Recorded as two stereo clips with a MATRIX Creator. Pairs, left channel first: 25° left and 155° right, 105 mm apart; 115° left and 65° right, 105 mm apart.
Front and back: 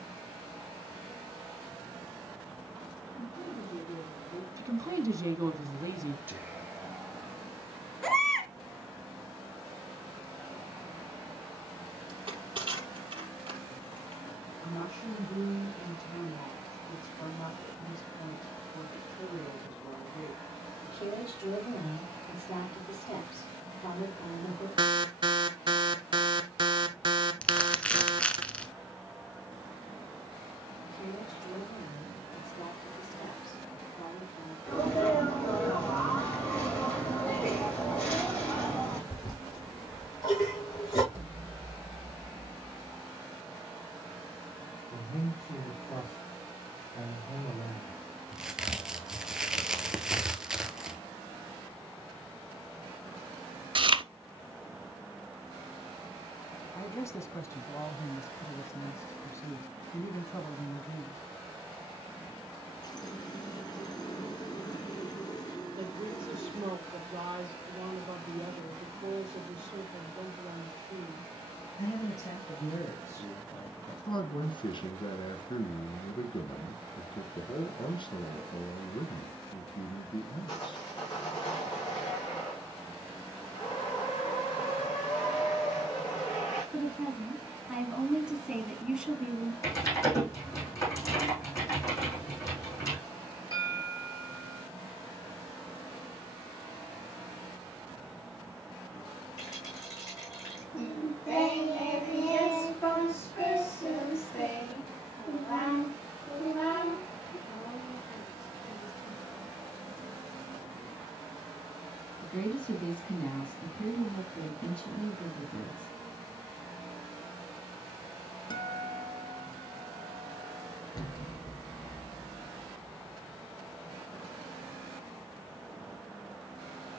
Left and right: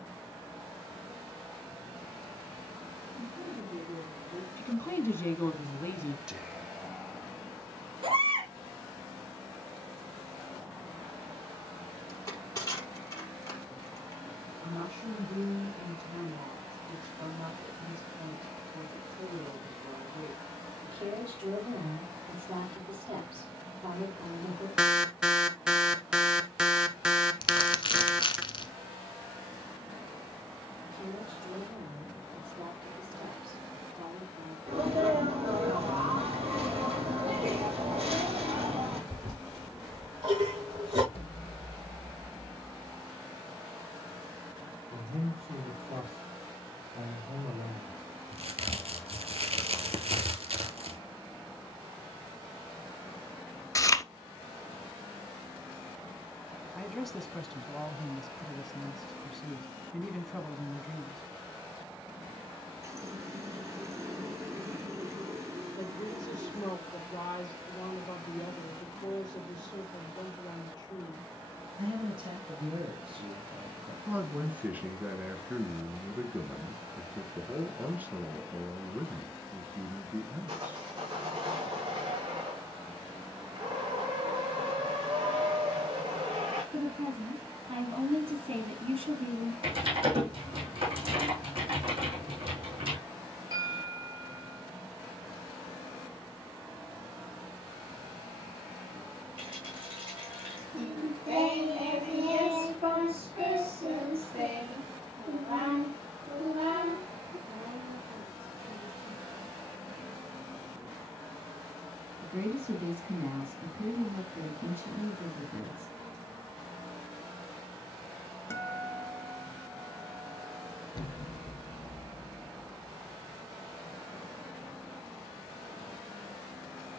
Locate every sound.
3.1 s a woman speaking: 15° right, 2.5 m; by 4.5 s 30° right, 3 m
4.6 s a woman speaking: 165° left, 1.2 m
6.3 s whispering: 130° right, 1.3 m
8.0 s a baby crying: 60° right, 1.7 m
12.1 s crushing: 165° left, 4 m
14.6 s a woman speaking: 30° right, 6 m
20.8 s a woman speaking: 30° right, 5.5 m
24.8 s an alarm: 145° right, 1.1 m
27.4 s crumpling: 100° left, 0.8 m
30.8 s a woman speaking: 25° right, 5.5 m
34.7 s a sneeze: 50° right, 6 m
39.1 s a toilet flushing: 30° right, 8.5 m
41.1 s an explosion: 130° left, 4 m
44.9 s a man speaking: 45° right, 5 m
48.3 s a crack: 75° right, 1.0 m
53.8 s chewing: 170° left, 0.6 m
56.8 s a man speaking: 25° left, 1.2 m
62.8 s a running tap: 15° right, 1.5 m
65.7 s a woman speaking: 160° left, 4 m
71.8 s a man speaking: 35° right, 3 m
74.1 s a man speaking: straight ahead, 1.8 m
80.5 s sawing: 25° right, 7.5 m
86.7 s a woman speaking: 75° right, 3.5 m
89.6 s typing on a keyboard: 40° right, 7 m
93.5 s a bell: 20° right, 7 m
99.4 s a rattle: 30° right, 6.5 m
100.7 s singing: 45° right, 5 m
107.5 s a woman speaking: 40° right, 5.5 m
112.2 s a woman speaking: 40° right, 1.7 m
118.5 s a guitar: 50° left, 1.1 m
121.0 s an explosion: 70° left, 0.7 m